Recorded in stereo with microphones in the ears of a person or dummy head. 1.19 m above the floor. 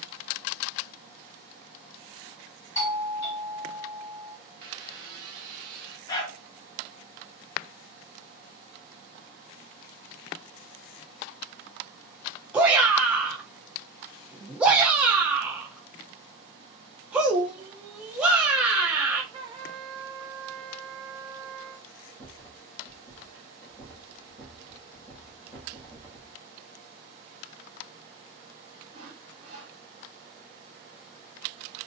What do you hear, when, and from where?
2.8 s a doorbell: 15° left (ahead or behind), 1.4 m
4.6 s a squeak: 40° right (ahead or behind), 1.4 m
6.1 s a dog barking: 20° left (ahead or behind), 0.5 m
12.5 s a shout: 5° right (ahead or behind), 0.6 m
19.3 s a trumpet: 30° right (ahead or behind), 0.7 m
22.2 s a rattle: 5° right (ahead or behind), 0.8 m
28.9 s sawing: 60° right (ahead or behind), 1.5 m